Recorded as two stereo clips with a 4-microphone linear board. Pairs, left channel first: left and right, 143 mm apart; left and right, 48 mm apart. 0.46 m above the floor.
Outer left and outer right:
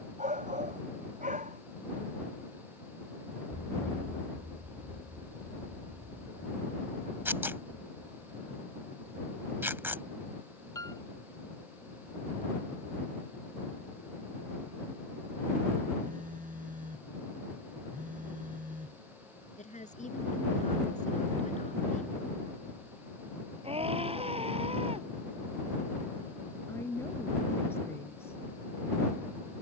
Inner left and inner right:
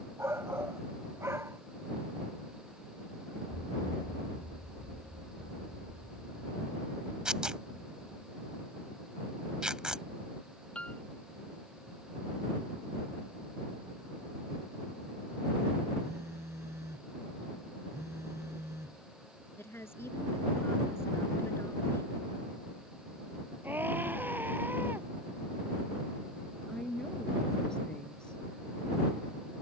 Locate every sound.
0.2 s a shout: 70° right (ahead or behind)
3.5 s an explosion: 75° right (ahead or behind)
7.2 s tearing paper: 15° right (ahead or behind)
10.8 s a piano: 25° left (ahead or behind)
16.0 s a phone buzzing: 70° right (ahead or behind)
19.6 s a woman speaking: 60° left (ahead or behind)
23.6 s a scream: 45° right (ahead or behind)
26.7 s a woman speaking: 15° left (ahead or behind)